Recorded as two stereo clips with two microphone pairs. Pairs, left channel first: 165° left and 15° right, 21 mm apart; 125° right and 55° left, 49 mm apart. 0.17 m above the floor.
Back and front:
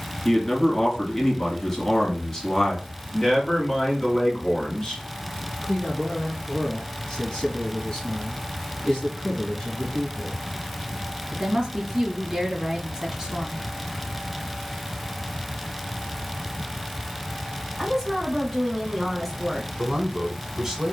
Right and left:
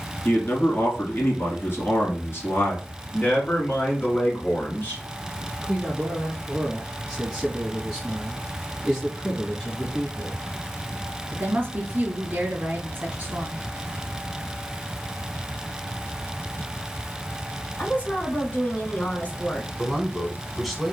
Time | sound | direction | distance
0.2 | a man speaking | 140° right | 2 m
3.1 | a man speaking | 145° right | 2 m
5.6 | a man speaking | 160° left | 1.2 m
11.3 | a woman speaking | 25° left | 1.6 m
17.8 | a woman speaking | 115° right | 1.1 m
19.8 | a man speaking | 30° right | 1.0 m